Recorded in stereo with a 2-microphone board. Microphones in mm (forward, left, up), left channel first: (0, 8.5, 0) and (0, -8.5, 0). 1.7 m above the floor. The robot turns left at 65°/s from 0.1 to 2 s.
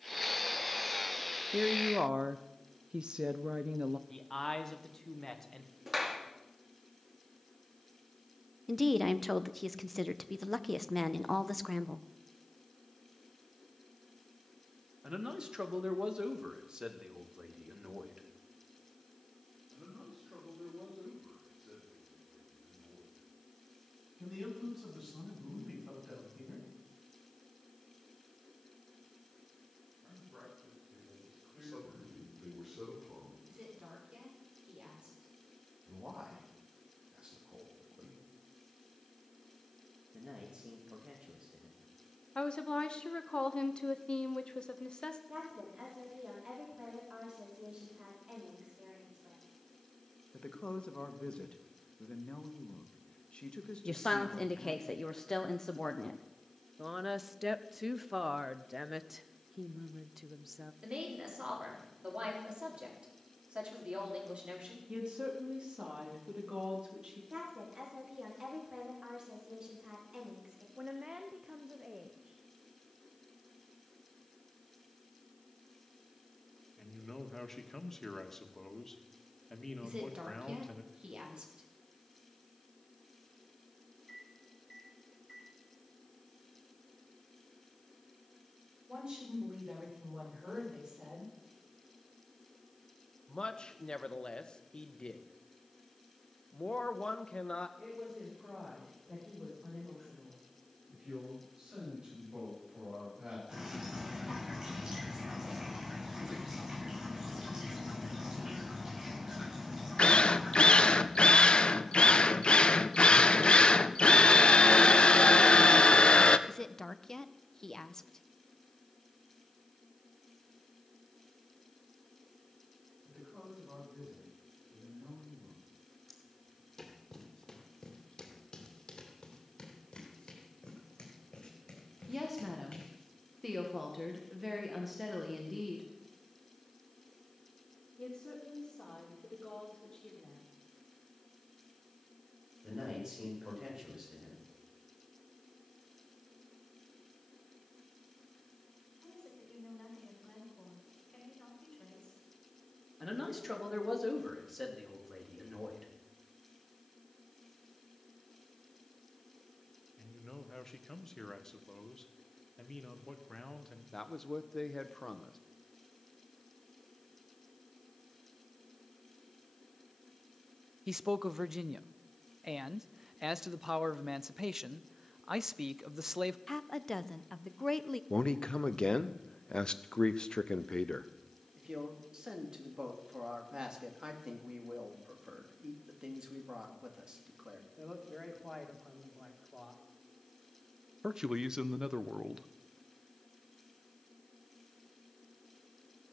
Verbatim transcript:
"Here you are," he said, writing the line. The eyes of the two met, and indeed, I am told that he is considered to be the luckiest man in all the scramble. And a nice trouble there was over it, said the old lady, annoyed. And a nice trouble there was over it, said the old lady, annoyed. Can the influence of the sun and moon be felt down here? And breakfast tables, suddenly they were set upon. Is it dark yet? He asked. And why? asked Nicole quickly. The night seemed portentous to him. I was obliged to recall him to a theme which was of necessity. Captain, S O D on every planet our association has any experience with. At the close of our visit, with a knowing look, she took us to... Your silence indicates that you are still insubordinate. Gone a step too far, damn it, he murmured to himself. The maiden a sovereign, the wife a subject. Such was the old English notion. He had certainly sighed for the gods which he... Captain, S O P on every planet our association had any experience. When a man becomes of age. And you know how she comes here, I suppose. I mean, on what grounds? Is it dark yet? He asked. One shouldn't believe everything one heard, they said. Much, nevertheless, he did. More one cannot... It was his pride that he was unemotional. If you'll send to both for our path. Is it dark yet? He asked. At the close of our visit, with a knowing look. Yes, madam, Theo faltered, very unsteadily indeed. He had certainly sighed for the gods which he had met. The night seemed portentous to him. How is it that you know nothing of Glencore? Can he not be traced? And a nice trouble there was over it, said the old lady, annoyed. Know how she comes here, I suppose. I mean, on what grounds and... That was what they had promised. He spoke of Virginia, and, as to the power of emancipation, I speak of the slave... Half a dozen of the great league... Won't he come again? Asked grief-stricken Peter. If you'll send to the boat for our basket, I think we will prefer to eat the things we brought with us, declared. They look very white upon the black cloth. Hercules in the netherworld.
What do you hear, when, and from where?
1.5 s a woman speaking: 25° right, 0.6 m; by 4.0 s 55° right, 0.6 m
4.1 s a man speaking: 20° left (ahead or behind), 1.6 m
5.9 s a clap: 25° right (ahead or behind), 2 m
8.7 s a woman speaking: 5° right (ahead or behind), 0.7 m
15.0 s a man speaking: 50° right (ahead or behind), 2.0 m
19.7 s a man speaking: 45° right (ahead or behind), 3.5 m
24.2 s a man speaking: 25° right (ahead or behind), 10 m
30.0 s a man speaking: 20° right (ahead or behind), 7.5 m
31.6 s a man speaking: 25° right (ahead or behind), 7.5 m
33.5 s a woman speaking: 85° right, 5 m
35.9 s a man speaking: 85° right, 3 m
40.1 s a man speaking: 70° right (ahead or behind), 2.5 m
42.4 s a woman speaking: 60° left (ahead or behind), 1.4 m
45.3 s a woman speaking: 75° right (ahead or behind), 4.5 m
50.3 s a woman speaking: 75° left (ahead or behind), 1.6 m
53.9 s a woman speaking: 30° left (ahead or behind), 0.8 m
56.8 s a woman speaking: 5° right (ahead or behind), 0.7 m
60.8 s a woman speaking: 70° right (ahead or behind), 4.5 m
64.9 s a woman speaking: 70° right (ahead or behind), 4 m
67.3 s a woman speaking: 45° right (ahead or behind), 4 m
70.8 s a woman speaking: 65° right (ahead or behind), 1.1 m
76.8 s a man speaking: 25° left (ahead or behind), 1.7 m
79.8 s a woman speaking: 70° right (ahead or behind), 3 m
84.1 s a microwave: 10° right (ahead or behind), 8.5 m
88.9 s a woman speaking: 65° right (ahead or behind), 7 m
93.3 s a man speaking: 60° left (ahead or behind), 1.2 m
97.8 s a woman speaking: 15° right (ahead or behind), 6.5 m
100.9 s a man speaking: 65° right (ahead or behind), 8.5 m
103.5 s dripping: 50° right (ahead or behind), 7.5 m
110.0 s a drill: 85° left, 0.6 m
116.5 s a woman speaking: 30° left (ahead or behind), 0.7 m
123.0 s a woman speaking: 50° right (ahead or behind), 9.5 m
126.1 s footsteps: 10° left (ahead or behind), 2.5 m; by 133.1 s 50° left (ahead or behind), 5.5 m
132.1 s a woman speaking: 15° right (ahead or behind), 1.9 m
138.0 s a woman speaking: 45° left (ahead or behind), 4 m
142.6 s a man speaking: 45° right (ahead or behind), 8.5 m
149.0 s a woman speaking: 55° left (ahead or behind), 5.5 m
153.0 s a man speaking: 10° right (ahead or behind), 2.5 m
160.0 s a man speaking: 20° left (ahead or behind), 1.4 m
163.9 s a man speaking: 25° left (ahead or behind), 1.1 m
170.9 s a man speaking: 20° right (ahead or behind), 0.5 m
176.5 s a woman speaking: 20° left (ahead or behind), 0.5 m
178.1 s a man speaking: 50° left (ahead or behind), 0.7 m
181.6 s a man speaking: 55° right (ahead or behind), 2.5 m
187.8 s a man speaking: centre (ahead or behind), 2.5 m
191.0 s a man speaking: 35° right (ahead or behind), 0.7 m